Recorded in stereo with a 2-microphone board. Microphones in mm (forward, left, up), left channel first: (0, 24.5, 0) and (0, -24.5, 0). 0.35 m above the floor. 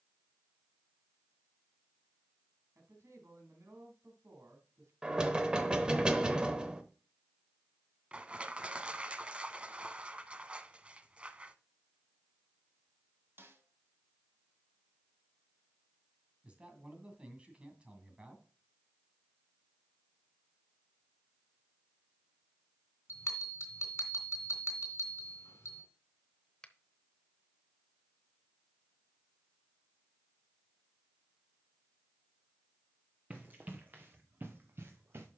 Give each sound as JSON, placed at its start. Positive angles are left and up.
{"t": 2.8, "sound": "a man speaking", "side_deg": -65, "distance_m": 2.5}
{"t": 5.0, "sound": "knocking", "side_deg": -20, "distance_m": 0.9}
{"t": 8.1, "sound": "crushing", "side_deg": -25, "distance_m": 0.6}
{"t": 13.4, "sound": "a snare drum", "side_deg": -50, "distance_m": 1.7}
{"t": 16.4, "sound": "a man speaking", "side_deg": -20, "distance_m": 2.5}
{"t": 23.1, "sound": "a bell", "side_deg": 65, "distance_m": 2.5}
{"t": 26.6, "sound": "a finger snap", "side_deg": 15, "distance_m": 0.8}
{"t": 33.3, "sound": "running footsteps", "side_deg": -30, "distance_m": 1.7}